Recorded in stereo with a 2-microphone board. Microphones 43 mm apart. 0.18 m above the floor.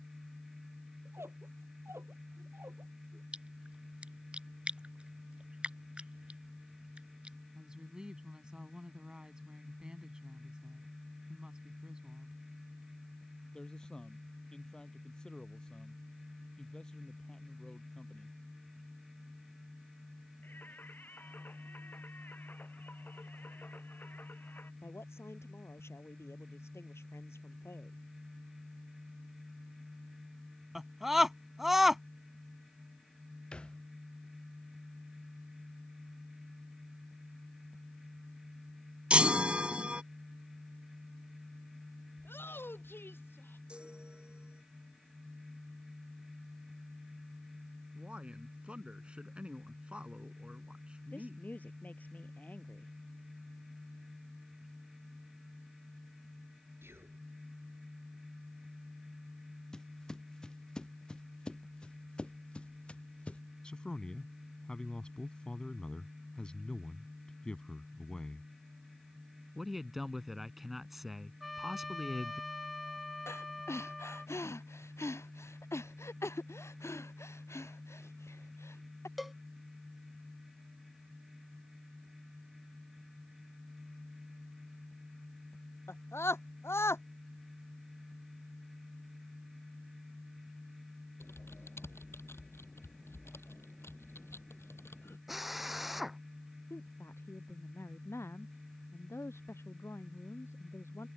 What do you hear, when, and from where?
1.1 s a squeak: 70° right (ahead or behind)
3.3 s a splash: 25° right (ahead or behind)
7.5 s a woman speaking: 20° right (ahead or behind)
13.5 s a man speaking: 15° left (ahead or behind)
20.4 s singing: 45° left (ahead or behind)
24.8 s a woman speaking: 75° left (ahead or behind)
30.8 s a scream: 5° right (ahead or behind)
33.5 s a thud: 20° left (ahead or behind)
39.1 s a chime: 25° right (ahead or behind)
42.2 s a shout: 55° left (ahead or behind)
43.7 s a chime: 25° right (ahead or behind)
48.0 s a man speaking: 25° right (ahead or behind)
51.1 s a woman speaking: 40° left (ahead or behind)
56.8 s whispering: 65° right (ahead or behind)
59.7 s footsteps: 15° left (ahead or behind); by 63.4 s 30° left (ahead or behind)
63.6 s a man speaking: 20° left (ahead or behind)
69.5 s a man speaking: 5° right (ahead or behind)
71.4 s a trumpet: centre (ahead or behind)
73.3 s breathing: 90° left
79.2 s a cowbell: 5° right (ahead or behind)
85.9 s a scream: 70° left (ahead or behind)
91.2 s typing on a keyboard: 70° left (ahead or behind)
95.3 s a drill: 5° right (ahead or behind)
96.7 s a woman speaking: 75° left (ahead or behind)